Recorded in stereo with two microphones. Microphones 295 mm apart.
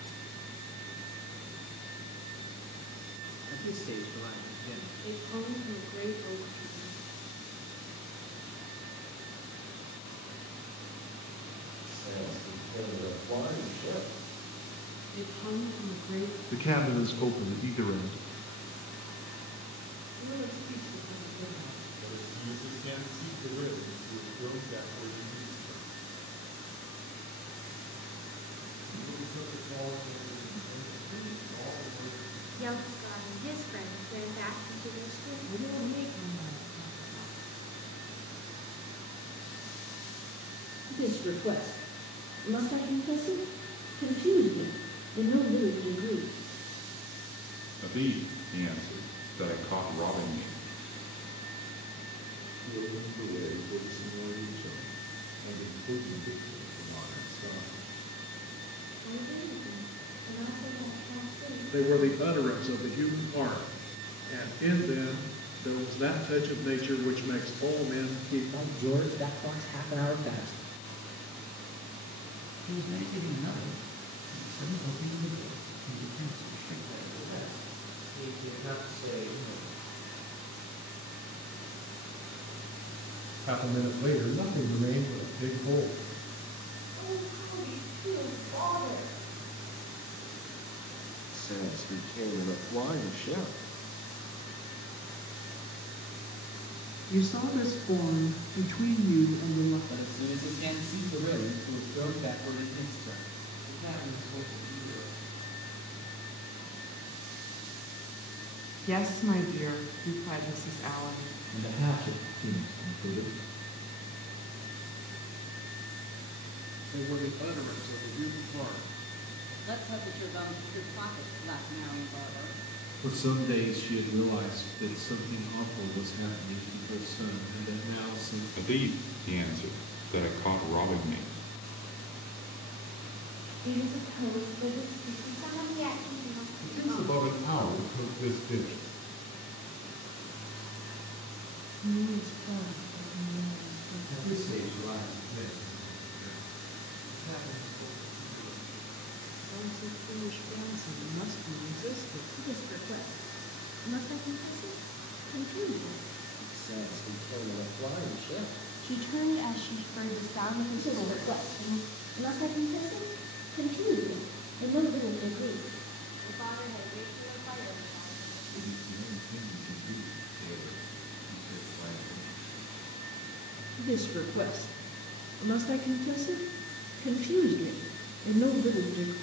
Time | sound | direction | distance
3.5 | a man speaking | 45° right (ahead or behind) | 1.8 m
5.0 | a woman speaking | 15° right (ahead or behind) | 2 m
11.9 | a man speaking | 80° right | 6.5 m
15.1 | a woman speaking | 10° right (ahead or behind) | 2.5 m
16.5 | a man speaking | 20° left (ahead or behind) | 1.1 m
20.2 | a woman speaking | 65° right (ahead or behind) | 7.5 m
22.0 | a man speaking | 50° right (ahead or behind) | 3.5 m
28.9 | a man speaking | 55° right (ahead or behind) | 5.5 m
32.6 | a woman speaking | 40° right (ahead or behind) | 1.9 m
35.5 | a woman speaking | 20° right (ahead or behind) | 3 m
40.9 | a woman speaking | 20° right (ahead or behind) | 1.9 m
47.8 | a man speaking | 40° right (ahead or behind) | 1.8 m
52.6 | a man speaking | 60° right (ahead or behind) | 4.5 m
59.0 | a woman speaking | 45° right (ahead or behind) | 2.5 m
61.7 | a man speaking | 45° right (ahead or behind) | 3 m
68.5 | a man speaking | 40° right (ahead or behind) | 2.5 m
72.7 | a man speaking | 35° right (ahead or behind) | 2.5 m
76.9 | a man speaking | 55° right (ahead or behind) | 5.5 m
83.5 | a man speaking | 45° right (ahead or behind) | 3 m
87.0 | a woman speaking | 55° right (ahead or behind) | 4.5 m
91.3 | a man speaking | 5° left (ahead or behind) | 1.2 m
97.1 | a woman speaking | 15° left (ahead or behind) | 1.4 m
99.9 | a man speaking | 70° right (ahead or behind) | 4.5 m
103.7 | a man speaking | 70° right (ahead or behind) | 6 m
108.9 | a woman speaking | 5° left (ahead or behind) | 1.3 m
111.5 | a man speaking | 20° right (ahead or behind) | 3 m
116.9 | a man speaking | 60° right (ahead or behind) | 2.5 m
119.7 | a woman speaking | 60° right (ahead or behind) | 2.5 m
123.0 | a man speaking | 50° right (ahead or behind) | 3 m
128.6 | a man speaking | 30° left (ahead or behind) | 1.2 m
133.6 | a woman speaking | 60° right (ahead or behind) | 4 m
135.2 | a woman speaking | 70° right (ahead or behind) | 7 m
136.6 | a man speaking | 30° left (ahead or behind) | 1.7 m
141.8 | a woman speaking | 75° right (ahead or behind) | 4 m
144.1 | a man speaking | 55° right (ahead or behind) | 6.5 m
147.1 | a man speaking | 55° right (ahead or behind) | 6.5 m
149.4 | a woman speaking | 25° right (ahead or behind) | 1.5 m
152.4 | a woman speaking | 40° right (ahead or behind) | 2 m
156.5 | a man speaking | 20° right (ahead or behind) | 2.5 m
158.8 | a woman speaking | 20° left (ahead or behind) | 1.1 m
160.8 | a woman speaking | 65° right (ahead or behind) | 4.5 m
166.2 | a woman speaking | 70° right (ahead or behind) | 4.5 m
168.5 | a man speaking | 50° right (ahead or behind) | 8 m
173.8 | a woman speaking | 35° right (ahead or behind) | 1.6 m